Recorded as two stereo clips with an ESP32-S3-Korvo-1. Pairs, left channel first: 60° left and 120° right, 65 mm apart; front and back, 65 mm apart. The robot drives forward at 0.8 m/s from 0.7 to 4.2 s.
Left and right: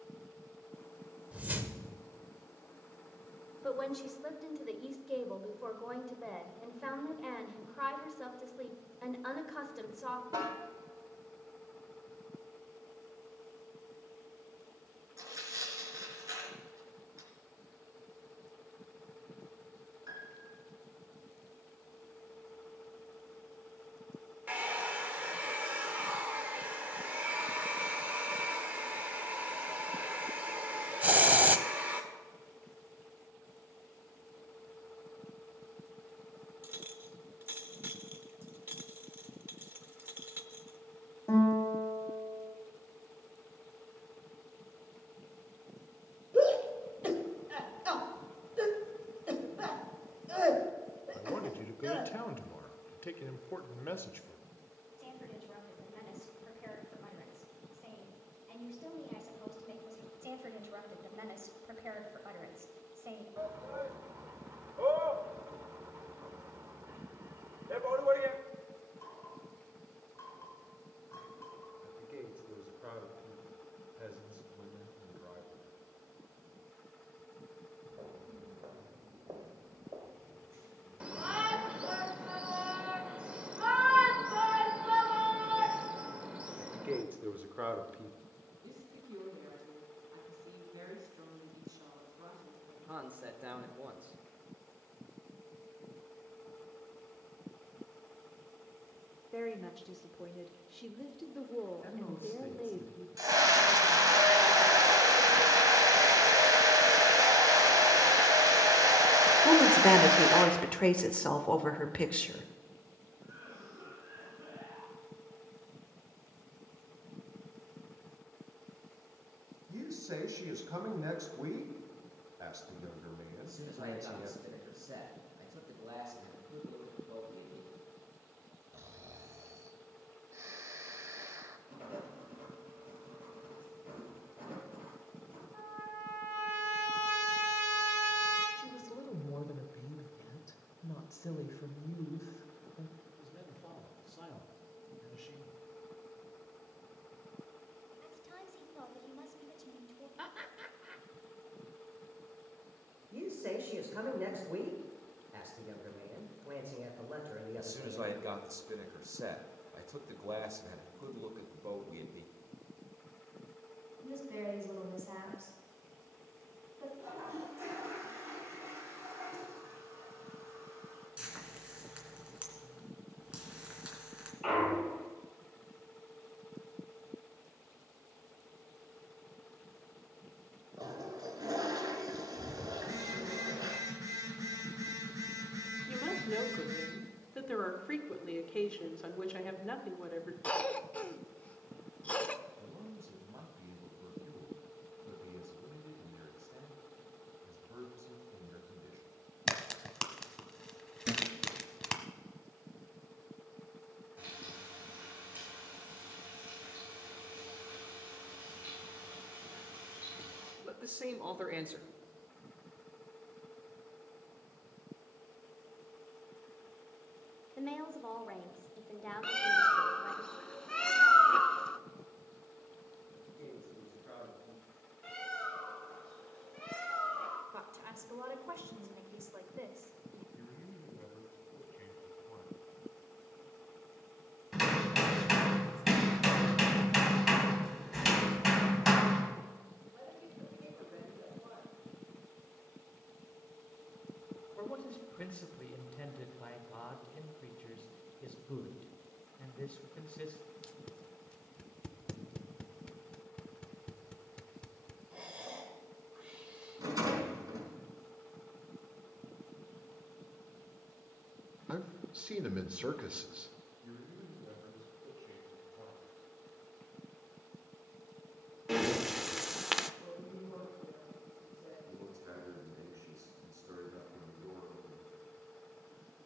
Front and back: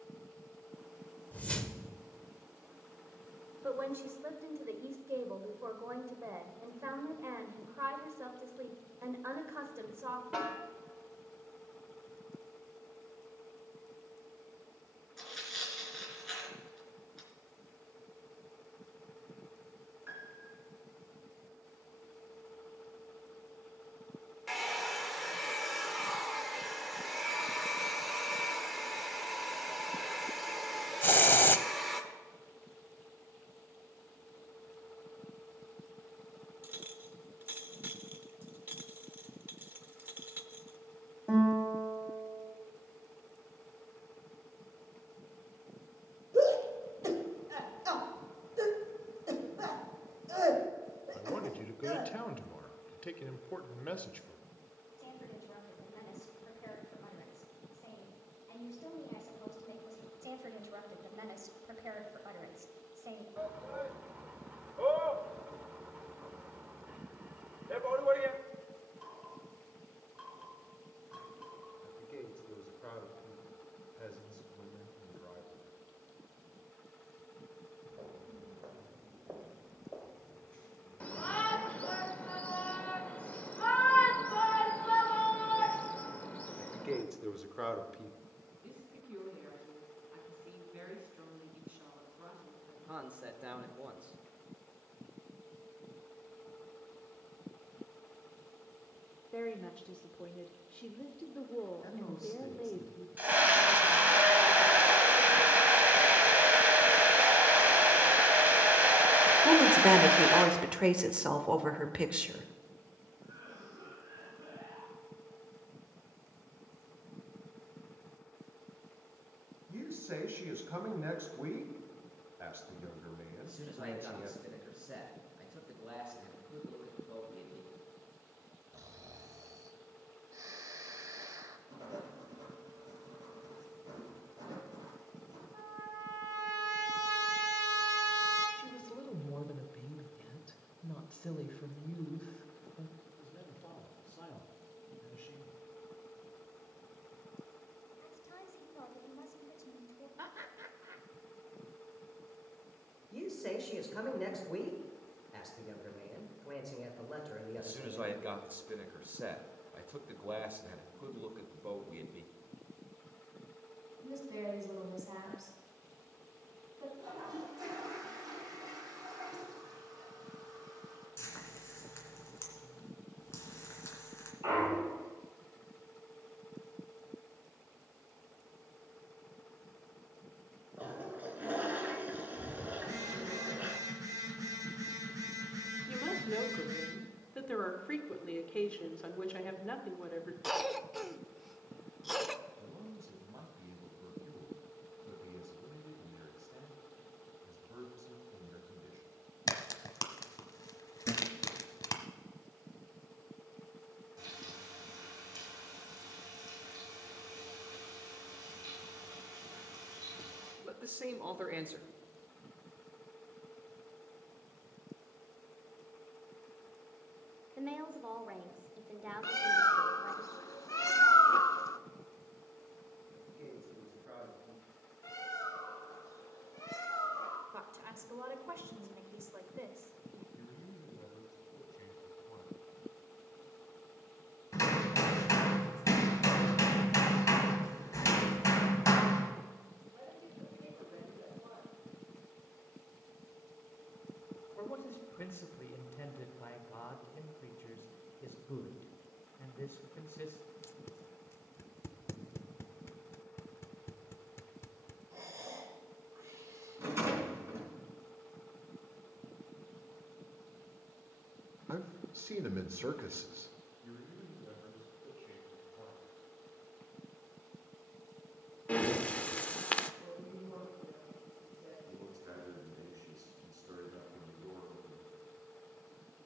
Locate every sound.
1.3 s a whoosh: 55° right, 1.0 m; by 2.0 s 100° right, 0.9 m
3.6 s a woman speaking: 135° left, 1.2 m; by 10.2 s 150° left, 1.5 m
10.3 s a snare drum: 105° right, 6.5 m
15.2 s tearing paper: 85° right, 4 m
20.1 s a piano: 120° right, 3 m
24.5 s a hair dryer: 90° right, 1.4 m
31.0 s a hiss: 60° right, 0.5 m
36.6 s a clink: 145° right, 0.7 m
41.3 s a guitar: 115° left, 4 m
46.3 s a shout: 175° left, 1.9 m
51.1 s a man speaking: 50° left, 0.9 m
55.0 s a woman speaking: 30° right, 2 m
60.2 s a woman speaking: 160° right, 1.7 m
63.4 s a shout: 125° right, 1.0 m
69.0 s knocking: 110° left, 4.5 m
71.8 s a man speaking: 65° right, 1.4 m
77.8 s footsteps: 155° right, 2.5 m; by 82.0 s 45° right, 3 m
81.0 s a shout: 55° right, 1.1 m
86.6 s a man speaking: 105° right, 1.1 m
88.6 s a woman speaking: 115° right, 4 m
92.9 s a man speaking: 140° right, 1.1 m
99.3 s a woman speaking: 20° right, 0.8 m
101.8 s a man speaking: 10° left, 2 m
103.2 s a scream: 120° right, 3 m
109.5 s a woman speaking: 120° left, 0.9 m
113.2 s a cough: 175° right, 5.5 m
119.7 s a man speaking: 130° right, 2.5 m
123.4 s a man speaking: 105° right, 5 m
128.7 s snoring: 155° right, 1.0 m
131.7 s writing: 175° left, 4 m
135.5 s a trumpet: 175° right, 4 m
138.6 s a woman speaking: 65° left, 1.5 m
143.2 s a man speaking: 15° right, 1.3 m
148.0 s a woman speaking: 25° right, 1.9 m
150.2 s laughter: 165° left, 1.1 m
153.1 s a man speaking: 85° right, 1.9 m
157.6 s a man speaking: 125° right, 1.3 m
164.0 s a woman speaking: 170° right, 3.5 m
167.0 s a toilet flushing: 175° right, 5 m
171.2 s frying: 45° right, 3 m
174.4 s a clunk: 145° left, 4 m
180.8 s a toilet flushing: 115° right, 1.4 m
182.8 s a phone buzzing: 155° right, 4.5 m
185.9 s a woman speaking: 20° left, 1.3 m
190.4 s a cough: 95° left, 0.8 m
192.6 s a man speaking: 155° right, 2.5 m
199.5 s a crack: 20° right, 1.1 m
201.1 s a thud: 45° right, 1.9 m
204.2 s frying: 175° left, 5 m
210.6 s a man speaking: 155° right, 1.0 m
217.6 s a woman speaking: 125° left, 1.1 m
219.2 s a bird: 15° right, 0.6 m
223.1 s a man speaking: 130° left, 5.5 m
225.0 s a bird: 15° right, 2 m
227.5 s a woman speaking: 150° right, 1.3 m
230.3 s a man speaking: straight ahead, 2.5 m
234.5 s hammering: 30° right, 2.5 m
239.9 s a woman speaking: 175° left, 6 m
244.6 s a man speaking: 5° left, 1.6 m
250.6 s tape being pulled: 5° right, 0.5 m
255.1 s breathing: 175° left, 1.9 m
256.8 s a rattle: 135° right, 5 m
261.7 s a man speaking: straight behind, 1.0 m
263.8 s a man speaking: 125° right, 5 m
268.7 s breathing: 40° right, 0.6 m
270.0 s a woman speaking: 120° left, 4.5 m
271.9 s a man speaking: 155° right, 4.5 m